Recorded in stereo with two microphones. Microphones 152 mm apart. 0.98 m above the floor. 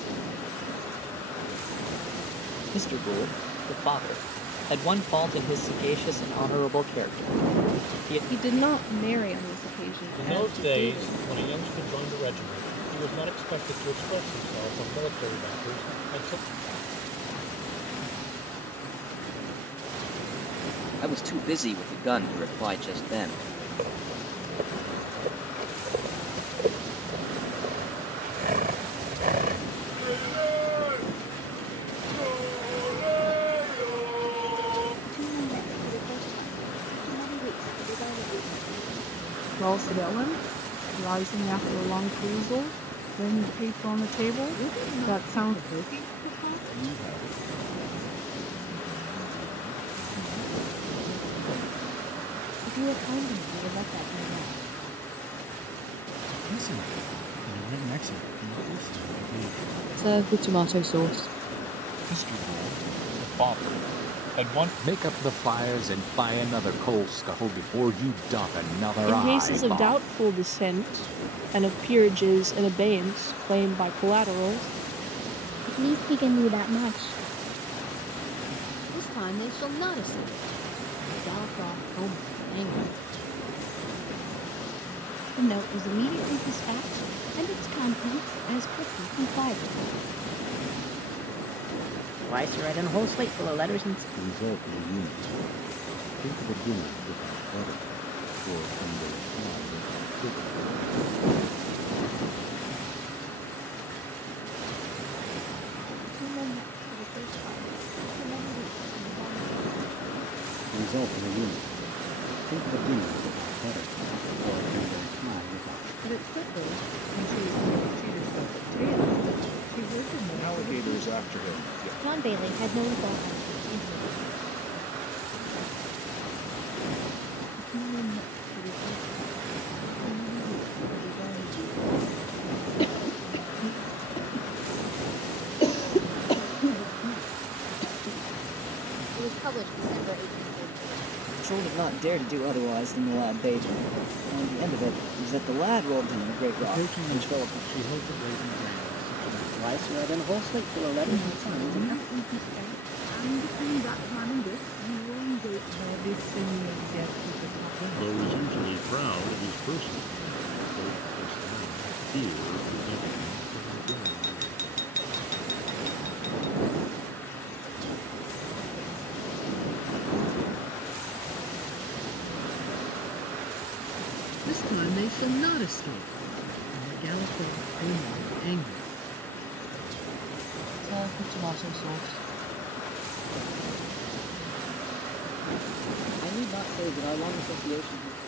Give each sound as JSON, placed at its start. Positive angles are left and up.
{"t": 2.7, "sound": "a man speaking", "side_deg": 45}
{"t": 8.3, "sound": "a woman speaking", "side_deg": 65}
{"t": 10.2, "sound": "a man speaking", "side_deg": 45}
{"t": 21.0, "sound": "a man speaking", "side_deg": 0}
{"t": 23.8, "sound": "breathing", "side_deg": -75}
{"t": 29.9, "sound": "singing", "side_deg": -35}
{"t": 35.0, "sound": "a woman speaking", "side_deg": 80}
{"t": 39.6, "sound": "a woman speaking", "side_deg": 15}
{"t": 44.5, "sound": "a woman speaking", "side_deg": 75}
{"t": 46.7, "sound": "a man speaking", "side_deg": 40}
{"t": 52.7, "sound": "a woman speaking", "side_deg": -65}
{"t": 56.4, "sound": "a man speaking", "side_deg": -65}
{"t": 60.0, "sound": "a woman speaking", "side_deg": -35}
{"t": 62.1, "sound": "a man speaking", "side_deg": -50}
{"t": 64.8, "sound": "a man speaking", "side_deg": -25}
{"t": 69.1, "sound": "a woman speaking", "side_deg": -50}
{"t": 75.7, "sound": "a woman speaking", "side_deg": -40}
{"t": 78.9, "sound": "a woman speaking", "side_deg": 30}
{"t": 85.4, "sound": "a woman speaking", "side_deg": 55}
{"t": 92.3, "sound": "a man speaking", "side_deg": -10}
{"t": 94.2, "sound": "a man speaking", "side_deg": 75}
{"t": 106.1, "sound": "a woman speaking", "side_deg": -25}
{"t": 110.7, "sound": "a man speaking", "side_deg": -55}
{"t": 116.0, "sound": "a woman speaking", "side_deg": 60}
{"t": 120.3, "sound": "a man speaking", "side_deg": 50}
{"t": 122.0, "sound": "a woman speaking", "side_deg": -50}
{"t": 127.6, "sound": "a woman speaking", "side_deg": 65}
{"t": 132.8, "sound": "a cough", "side_deg": 40}
{"t": 139.2, "sound": "a woman speaking", "side_deg": -25}
{"t": 141.4, "sound": "a man speaking", "side_deg": -50}
{"t": 146.6, "sound": "a man speaking", "side_deg": 70}
{"t": 149.6, "sound": "a man speaking", "side_deg": -40}
{"t": 151.1, "sound": "a woman speaking", "side_deg": 60}
{"t": 153.1, "sound": "a woman speaking", "side_deg": 25}
{"t": 155.7, "sound": "a woman speaking", "side_deg": -65}
{"t": 157.8, "sound": "a man speaking", "side_deg": 40}
{"t": 163.8, "sound": "tapping", "side_deg": -55}
{"t": 174.5, "sound": "a woman speaking", "side_deg": 80}
{"t": 180.8, "sound": "a woman speaking", "side_deg": -30}
{"t": 186.2, "sound": "a man speaking", "side_deg": 35}